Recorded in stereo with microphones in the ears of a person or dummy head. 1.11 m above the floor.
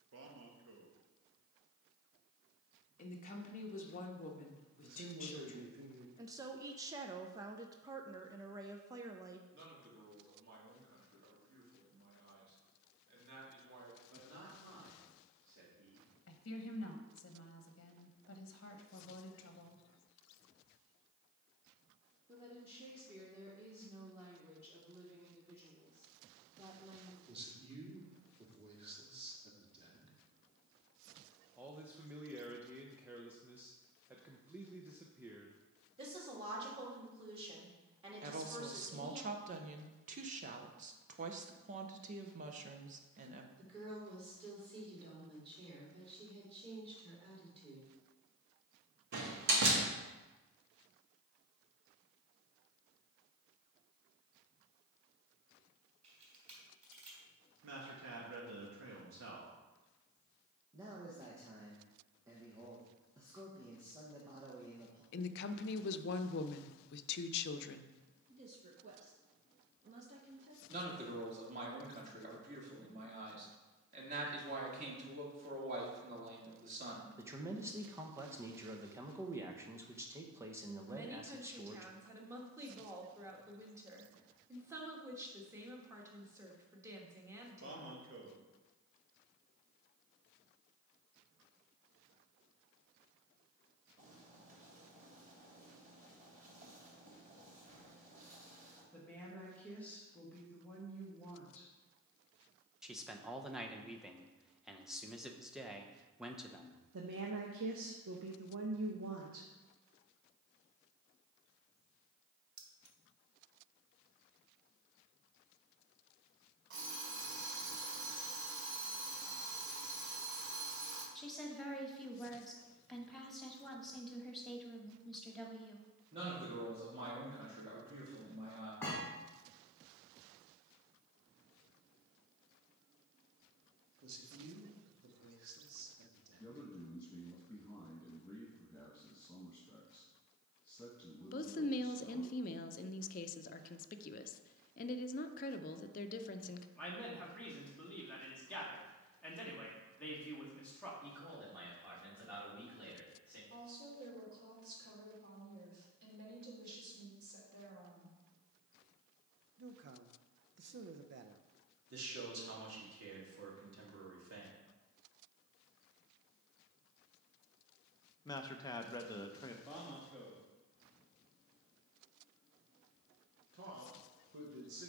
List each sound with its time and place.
0.1 s a man speaking: 70° right (ahead or behind), 1.4 m
3.0 s a woman speaking: 45° left (ahead or behind), 1.1 m
4.8 s a man speaking: 70° right (ahead or behind), 1.0 m
6.2 s a woman speaking: 15° right (ahead or behind), 0.5 m
9.5 s a man speaking: 55° right (ahead or behind), 2.5 m
14.1 s a man speaking: 65° right (ahead or behind), 2 m
16.3 s a woman speaking: 70° left (ahead or behind), 0.8 m
22.3 s a woman speaking: 10° right (ahead or behind), 1.1 m
27.3 s a man speaking: 30° right (ahead or behind), 2.0 m
31.6 s a man speaking: 10° right (ahead or behind), 0.6 m
36.0 s a woman speaking: 25° right (ahead or behind), 2 m
38.2 s a woman speaking: 35° right (ahead or behind), 0.6 m
43.6 s a woman speaking: 30° right (ahead or behind), 3 m
49.1 s a door slam: 65° right (ahead or behind), 1.6 m
56.0 s a camera shutter: 35° right (ahead or behind), 3.5 m
57.6 s a man speaking: 75° right (ahead or behind), 1.4 m
60.7 s a man speaking: 20° right (ahead or behind), 1.1 m
65.1 s a woman speaking: 60° left (ahead or behind), 0.6 m
68.3 s a woman speaking: 40° right (ahead or behind), 1.0 m
70.7 s a man speaking: 45° right (ahead or behind), 2.0 m
77.2 s a man speaking: 15° right (ahead or behind), 0.8 m
80.9 s a woman speaking: 15° right (ahead or behind), 1.3 m
87.6 s a man speaking: 60° right (ahead or behind), 1.9 m
94.0 s boiling: 50° right (ahead or behind), 3 m
98.9 s a woman speaking: 5° left (ahead or behind), 1.6 m
102.8 s a man speaking: 5° right (ahead or behind), 0.7 m
106.9 s a woman speaking: 75° right (ahead or behind), 0.8 m
112.6 s keys jangling: 80° right, 1.1 m
116.7 s an alarm clock: 70° right (ahead or behind), 2.5 m
121.2 s a woman speaking: 5° left (ahead or behind), 1.3 m
126.1 s a man speaking: 30° right (ahead or behind), 2 m
128.8 s a thud: 15° left (ahead or behind), 4 m
134.0 s a man speaking: 80° right, 1.5 m
136.4 s a man speaking: 10° left (ahead or behind), 1.3 m
141.3 s a woman speaking: 45° left (ahead or behind), 0.5 m
146.8 s a man speaking: 10° left (ahead or behind), 2 m
151.0 s a man speaking: 10° right (ahead or behind), 3.5 m
153.5 s a woman speaking: 55° right (ahead or behind), 3 m
159.6 s a man speaking: 55° right (ahead or behind), 0.6 m
161.9 s a man speaking: 80° right, 2 m
168.2 s a man speaking: 20° left (ahead or behind), 0.6 m
169.7 s a man speaking: centre (ahead or behind), 1.5 m
173.5 s a man speaking: 65° right (ahead or behind), 1.2 m